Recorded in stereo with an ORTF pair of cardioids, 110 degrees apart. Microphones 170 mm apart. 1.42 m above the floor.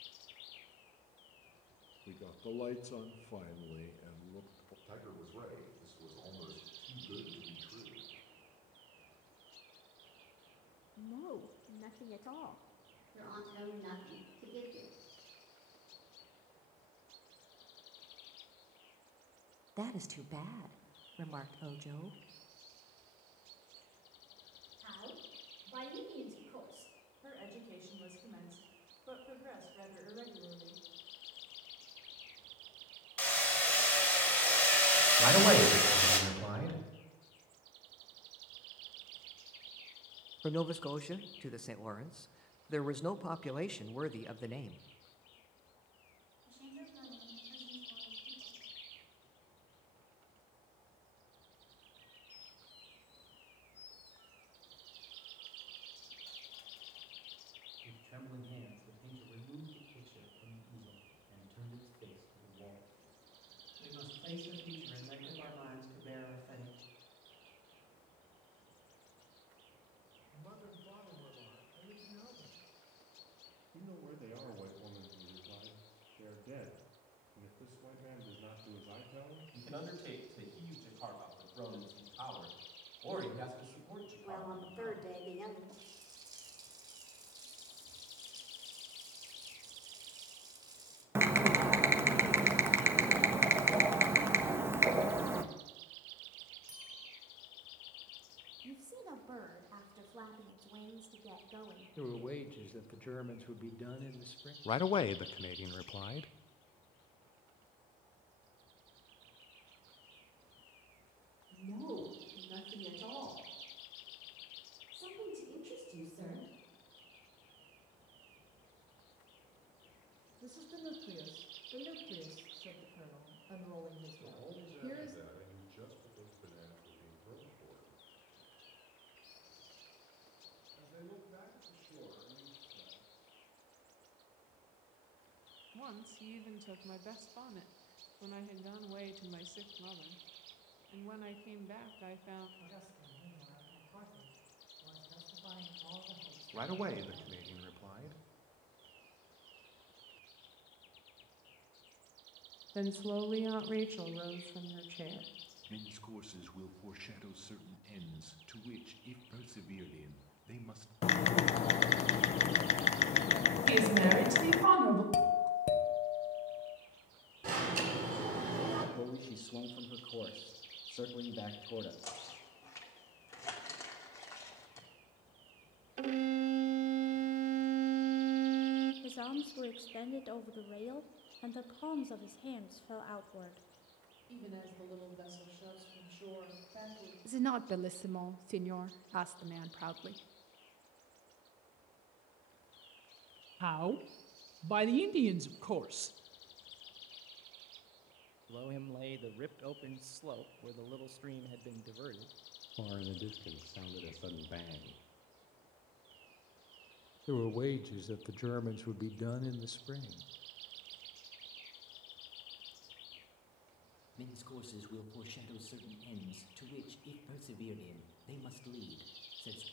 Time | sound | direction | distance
2.1 | a man speaking | 45° left | 1.3 m
4.8 | a man speaking | 30° right | 5.5 m
11.0 | a woman speaking | 65° left | 0.8 m
13.1 | a woman speaking | 60° right | 4 m
19.8 | a woman speaking | 20° right | 1.2 m
24.8 | a woman speaking | 45° right | 6 m
27.2 | a woman speaking | 15° right | 5.5 m
33.2 | hammering | 5° left | 4.5 m
35.2 | a man speaking | 20° right | 6.5 m
40.4 | a man speaking | 5° left | 0.8 m
46.5 | a woman speaking | 15° right | 7.5 m
52.0 | a squeak | 40° left | 2 m
57.8 | a man speaking | 35° right | 5 m
63.8 | a man speaking | 45° right | 8 m
70.3 | a man speaking | 15° right | 5.5 m
73.7 | a man speaking | 45° right | 2 m
79.5 | a man speaking | 25° right | 8 m
84.2 | a woman speaking | straight ahead | 4.5 m
85.7 | a running tap | 25° right | 2 m
91.2 | typing on a keyboard | 15° right | 1.2 m
96.7 | a bell | 20° right | 8.5 m
98.6 | a woman speaking | 25° right | 3 m
102.0 | a man speaking | 10° left | 1.7 m
104.7 | a man speaking | 35° left | 0.5 m
111.5 | a woman speaking | 25° right | 4 m
114.9 | a woman speaking | 45° right | 5 m
120.4 | a woman speaking | 25° right | 2 m
124.2 | a man speaking | 35° right | 4 m
130.8 | a man speaking | 45° right | 6 m
135.7 | a woman speaking | 50° right | 1.2 m
142.6 | a man speaking | 45° right | 6 m
146.5 | a man speaking | 20° right | 1.6 m
152.8 | a woman speaking | 10° right | 1.6 m
155.7 | a man speaking | 5° right | 1.5 m
161.0 | typing on a keyboard | 40° left | 0.7 m
163.7 | a woman speaking | 45° right | 5.5 m
165.1 | a doorbell | 50° left | 1.1 m
167.4 | an alarm | 55° right | 8.5 m
168.9 | a man speaking | 25° left | 1.9 m
172.0 | knocking | 20° left | 2.5 m
176.0 | a violin | 50° right | 0.5 m
179.0 | a woman speaking | 35° left | 1.0 m
184.3 | a woman speaking | 35° right | 4 m
187.2 | a woman speaking | 50° right | 0.7 m
193.6 | a woman speaking | 40° right | 0.5 m
198.5 | a man speaking | 70° right | 0.7 m
202.8 | a man speaking | 65° left | 0.7 m
207.3 | a man speaking | 25° left | 0.8 m
214.2 | a man speaking | 35° left | 1.7 m